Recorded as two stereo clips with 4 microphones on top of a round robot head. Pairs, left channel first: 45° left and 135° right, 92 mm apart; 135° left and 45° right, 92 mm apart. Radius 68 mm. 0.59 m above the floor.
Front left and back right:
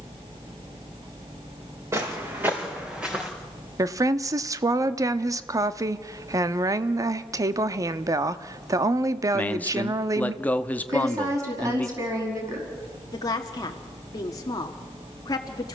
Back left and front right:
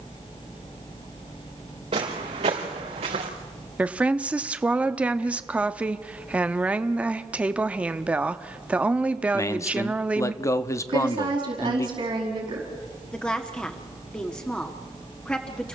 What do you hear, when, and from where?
1.9 s footsteps: 75° right, 4.5 m; by 3.3 s 50° right, 4 m
3.8 s a woman speaking: 115° right, 0.9 m
9.3 s a man speaking: 110° left, 0.9 m
10.9 s a woman speaking: 80° right, 5 m
13.1 s a woman speaking: 60° left, 1.4 m